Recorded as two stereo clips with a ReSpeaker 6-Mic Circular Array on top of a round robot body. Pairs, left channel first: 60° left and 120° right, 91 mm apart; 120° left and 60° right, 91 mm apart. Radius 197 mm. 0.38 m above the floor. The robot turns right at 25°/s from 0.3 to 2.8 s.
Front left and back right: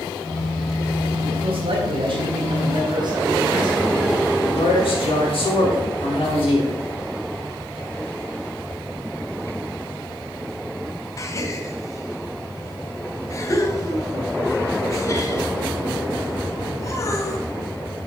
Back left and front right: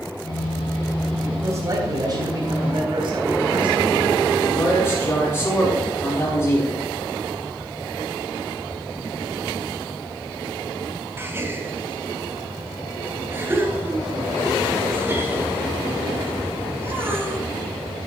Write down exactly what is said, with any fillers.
Most likely, I should become a member of something. First, John Sorley on Mel's ear.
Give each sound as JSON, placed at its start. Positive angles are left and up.
{"t": 1.4, "sound": "a man speaking", "azimuth_deg": -120, "distance_m": 4.0}
{"t": 4.4, "sound": "a man speaking", "azimuth_deg": 60, "distance_m": 5.5}
{"t": 11.2, "sound": "a gasp", "azimuth_deg": 5, "distance_m": 1.7}